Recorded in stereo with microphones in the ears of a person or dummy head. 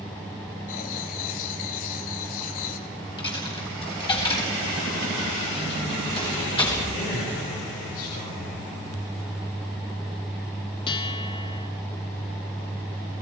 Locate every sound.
0.7 s writing: 40° left (ahead or behind), 0.7 m
3.2 s a dropped coin: 25° left (ahead or behind), 3 m
6.9 s a man speaking: 50° left (ahead or behind), 5.5 m
10.9 s a guitar: 25° left (ahead or behind), 1.6 m